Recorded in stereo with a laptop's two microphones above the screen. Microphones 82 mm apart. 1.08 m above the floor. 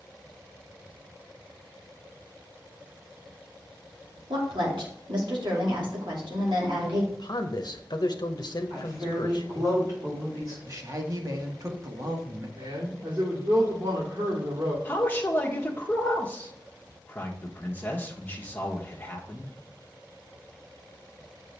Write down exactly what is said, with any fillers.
What pledge? Mister Sterling asked the question and then added a Hondas, Featherstone descended from his fairly cloaked Olympics shaggy man took the love man as it was built upon a curve in the road. How shall I get across? Cried the princess when she saw what had happened.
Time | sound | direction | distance
4.3 | a woman speaking | 75° right (ahead or behind) | 2.5 m
7.1 | a man speaking | 60° left (ahead or behind) | 0.8 m
8.7 | a woman speaking | 45° right (ahead or behind) | 3 m
10.7 | a man speaking | 45° right (ahead or behind) | 1.7 m
12.6 | a man speaking | 45° right (ahead or behind) | 2.5 m
14.8 | a man speaking | 25° left (ahead or behind) | 1.1 m